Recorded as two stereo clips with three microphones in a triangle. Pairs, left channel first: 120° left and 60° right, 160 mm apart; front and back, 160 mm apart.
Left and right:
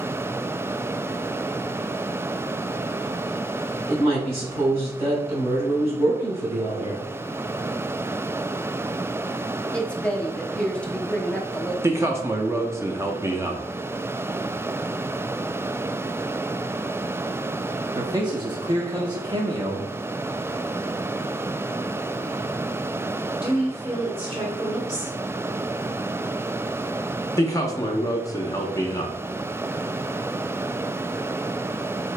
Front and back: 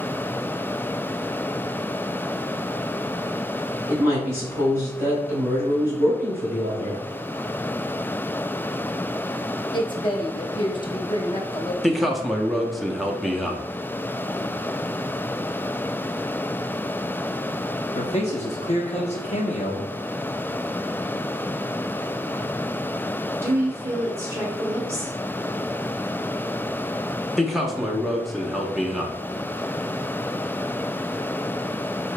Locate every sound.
3.9 s a woman speaking: 105° right, 2 m
9.7 s a woman speaking: 40° left, 0.7 m
11.8 s a man speaking: 90° right, 0.6 m
17.9 s a man speaking: 10° right, 0.7 m
23.4 s a woman speaking: 110° right, 1.9 m
27.4 s a man speaking: 90° left, 0.6 m